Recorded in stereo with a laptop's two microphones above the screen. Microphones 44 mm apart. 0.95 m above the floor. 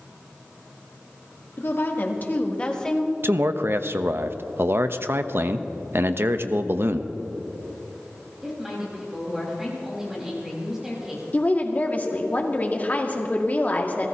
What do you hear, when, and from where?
1.6 s a woman speaking: 60° left (ahead or behind), 1.9 m; by 3.1 s 5° left (ahead or behind), 1.5 m
3.2 s a man speaking: 60° right (ahead or behind), 0.7 m
8.4 s a woman speaking: 10° right (ahead or behind), 4.5 m
11.3 s a woman speaking: 35° left (ahead or behind), 2.0 m